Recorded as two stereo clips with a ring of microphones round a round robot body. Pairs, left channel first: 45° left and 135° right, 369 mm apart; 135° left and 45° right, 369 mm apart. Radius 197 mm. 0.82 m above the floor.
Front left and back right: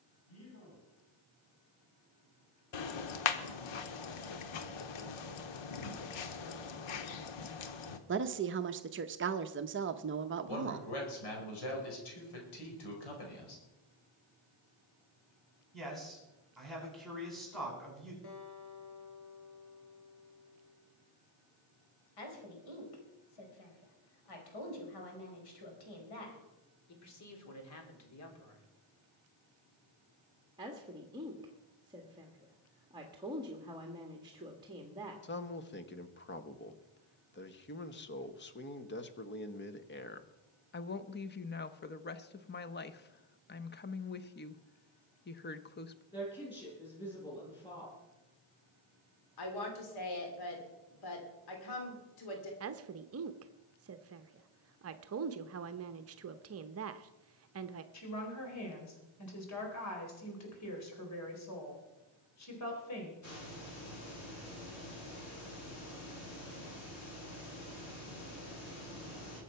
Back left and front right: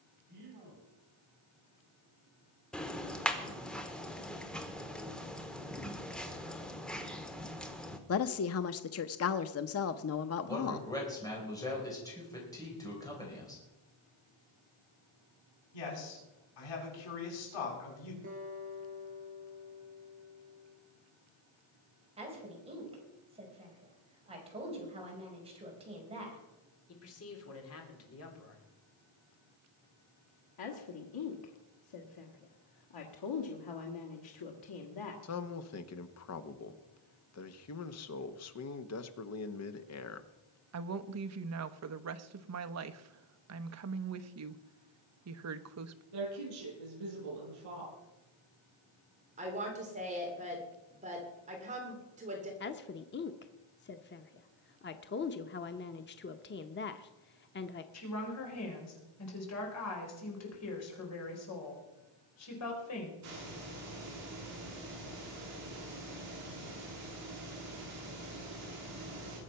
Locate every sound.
0.3 s a man speaking: 10° right, 5 m
2.7 s ticking: 45° left, 1.2 m
8.1 s a woman speaking: 175° left, 0.7 m
10.5 s a man speaking: 55° left, 5 m
15.7 s a man speaking: 135° left, 6.5 m
18.2 s a guitar: 25° left, 3 m
22.2 s a woman speaking: 30° left, 4.5 m
26.9 s a man speaking: 85° left, 3 m
30.6 s a woman speaking: 150° left, 1.7 m
35.2 s a man speaking: 100° left, 1.1 m
40.7 s a woman speaking: 10° right, 0.9 m
46.1 s a woman speaking: 30° right, 10 m
49.4 s a woman speaking: 25° left, 2.5 m
52.6 s a woman speaking: 175° right, 0.8 m
57.9 s a woman speaking: 90° left, 4.5 m
63.2 s a hiss: straight ahead, 10 m